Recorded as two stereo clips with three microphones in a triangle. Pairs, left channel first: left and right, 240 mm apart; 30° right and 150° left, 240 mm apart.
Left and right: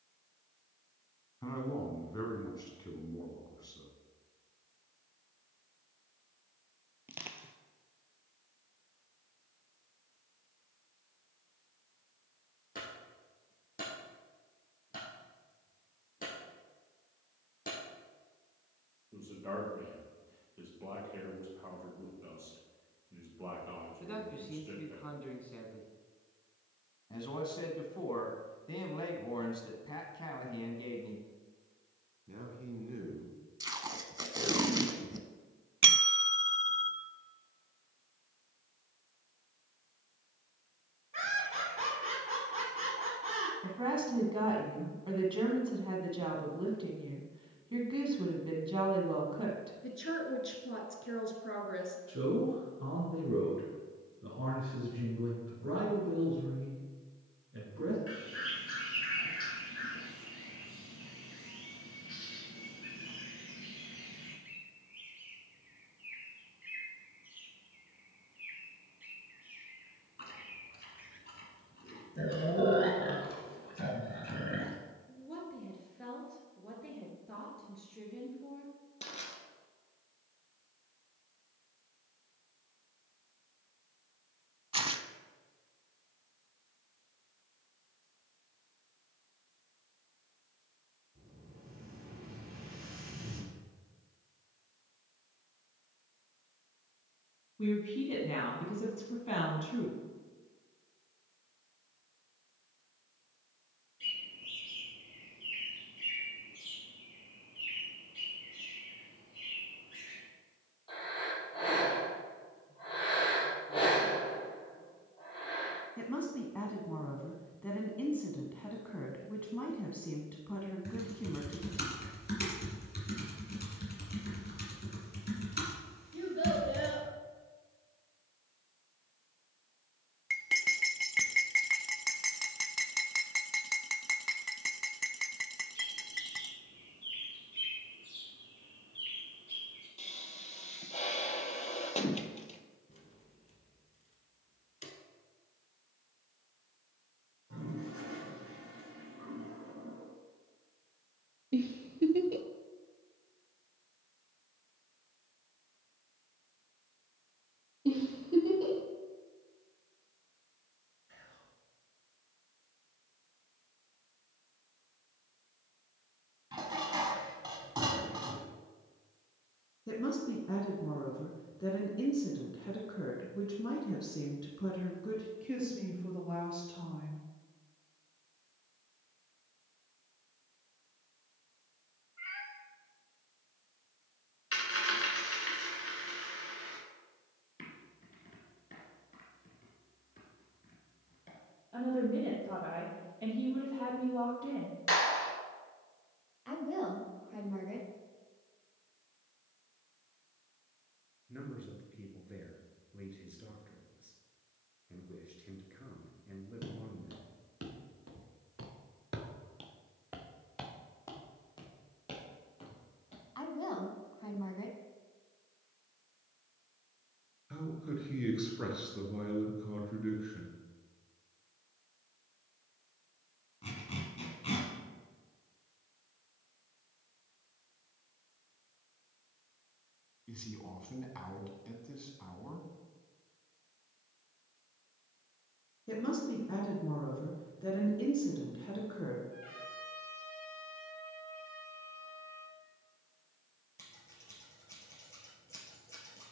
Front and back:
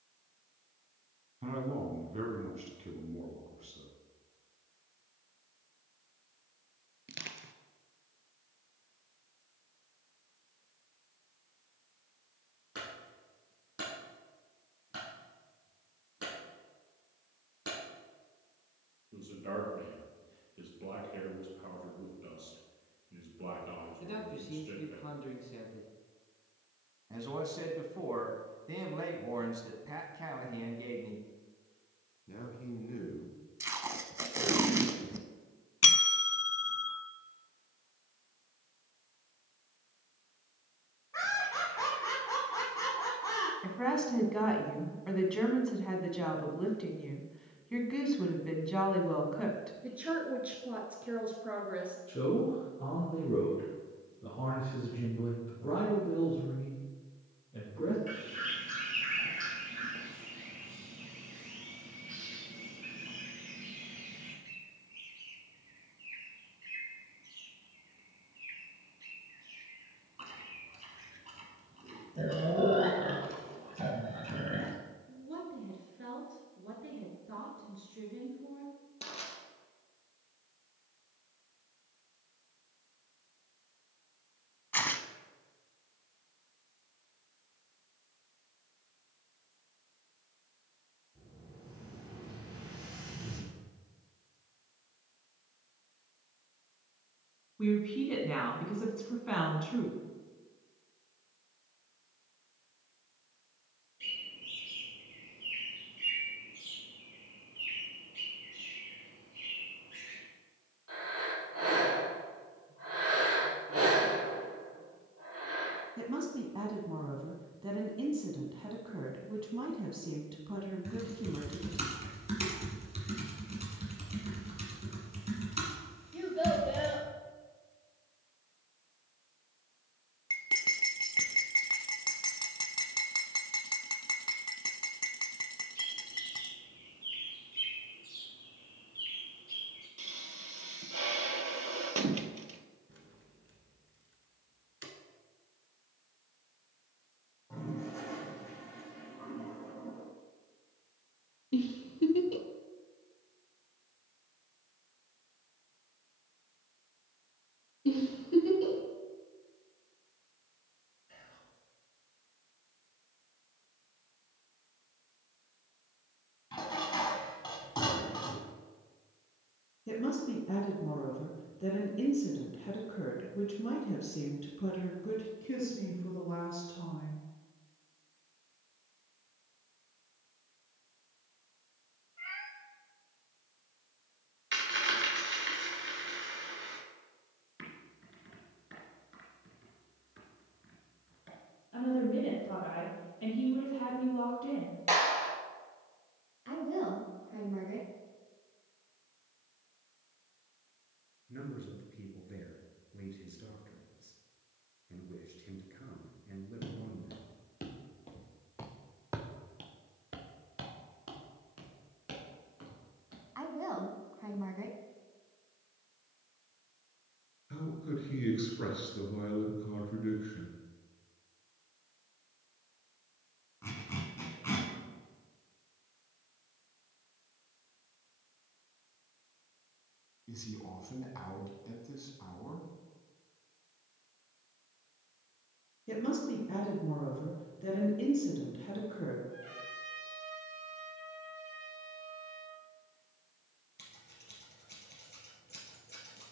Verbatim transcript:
I long very much to kill a Morlock or so. He was a dark man. His black hair was powdered with dust, and his black eyes The were doctor red as seems to jet be black. pondering sadly. As I said before, them leghorns that Pat Callahan gave me. Now he knew. If Rast had got you, or the Germans had had the job of lifting you, your goose would have been jolly well cooked. The chart which plots Carol's progress. So on they rode, the harnesses jingling, the bridle bells ringing, and breath. What they had felt, what they had thought and striven for. We repeat it now because of its profound truth. It must be added, moreover, that an incident had occurred which might have seemed to put her good humour to the test. You go, girl. It must be added, moreover, that an incident had occurred which might have seemed to put her good Kiss me for the last time. Another minute, thought I, and he would have had me locked in. I will, cried Margaret. Numbers of the people there believed his doctrines, and wished him to come and live among them. I will, cried Margaret. How could he express the violent contradiction? Is he often out at this hour? It must be added, moreover, that an incident had occurred.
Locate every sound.
1.4 s a man speaking: 145° left, 1.5 m
7.1 s crushing: 170° right, 0.7 m
12.8 s a clunk: 145° left, 4.5 m
19.1 s a man speaking: 170° right, 4 m
24.0 s a man speaking: 10° left, 1.4 m
27.1 s a man speaking: 110° left, 1.2 m
32.3 s a man speaking: 55° right, 1.4 m
33.6 s tape being pulled: 145° right, 0.7 m
35.8 s a bell: 50° right, 0.8 m
41.1 s laughter: 90° right, 1.4 m
43.6 s a woman speaking: 115° right, 1.6 m
49.8 s a woman speaking: 65° left, 2 m
52.1 s a man speaking: 95° right, 3 m
58.1 s a bird: 95° left, 2 m
64.5 s a bird: 160° right, 1.1 m
70.2 s chewing: 105° left, 1.6 m
75.1 s a woman speaking: 175° left, 2.5 m
79.0 s crushing: 30° left, 1.8 m
84.7 s tearing paper: 100° right, 0.5 m
91.2 s an explosion: 140° right, 3.5 m
97.6 s a woman speaking: 55° left, 1.5 m
104.0 s a bird: 115° left, 4.5 m
110.9 s breathing: 160° left, 3 m
116.0 s a woman speaking: 160° left, 1.2 m
120.8 s typing on a keyboard: 105° left, 2.0 m
126.1 s a child speaking: 125° right, 3.5 m
130.3 s cutlery clinking: straight ahead, 0.6 m
135.8 s a bird: 65° right, 3 m
140.0 s a pop: 145° left, 0.7 m
142.9 s keys jangling: 140° left, 1.4 m
147.5 s a toilet flushing: 110° right, 2.5 m
151.5 s a giggle: 40° right, 0.8 m
157.8 s a giggle: 20° right, 3 m
161.1 s whispering: 75° right, 2 m
166.5 s dishes clattering: 55° right, 0.9 m
169.9 s a woman speaking: 20° left, 1.7 m
175.4 s a woman speaking: 5° right, 3 m
182.2 s a cat meowing: 95° right, 3.5 m
184.5 s a dropped coin: 115° left, 2.5 m
187.6 s typing on a keyboard: 135° left, 2.5 m
191.7 s a woman speaking: 10° right, 3.5 m
194.9 s a clap: 95° left, 3 m
196.4 s a woman speaking: straight behind, 3.5 m
201.3 s a man speaking: 175° right, 2.5 m
206.6 s footsteps: 70° right, 3.5 m; by 213.2 s 150° left, 5 m
213.3 s a woman speaking: 100° left, 1.1 m
217.5 s a man speaking: 5° right, 2.5 m
223.6 s a zipper: 40° left, 2 m
230.3 s a man speaking: 15° left, 1.6 m
235.9 s a woman speaking: 20° left, 2.5 m
239.3 s a trumpet: 140° left, 4 m
243.8 s scissors: 10° left, 3 m